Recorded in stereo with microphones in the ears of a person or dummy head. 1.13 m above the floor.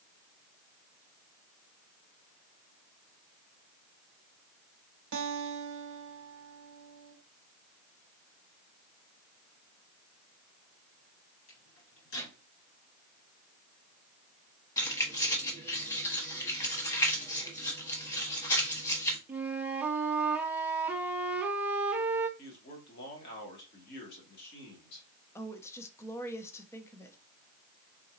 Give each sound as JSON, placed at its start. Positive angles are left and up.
{"t": 5.1, "sound": "a guitar", "side_deg": -60, "distance_m": 0.9}
{"t": 11.5, "sound": "a microwave", "side_deg": 75, "distance_m": 2.0}
{"t": 14.8, "sound": "keys jangling", "side_deg": 20, "distance_m": 1.1}
{"t": 19.3, "sound": "a flute", "side_deg": -10, "distance_m": 0.7}
{"t": 22.4, "sound": "a man speaking", "side_deg": 65, "distance_m": 1.9}
{"t": 25.4, "sound": "a woman speaking", "side_deg": 20, "distance_m": 0.6}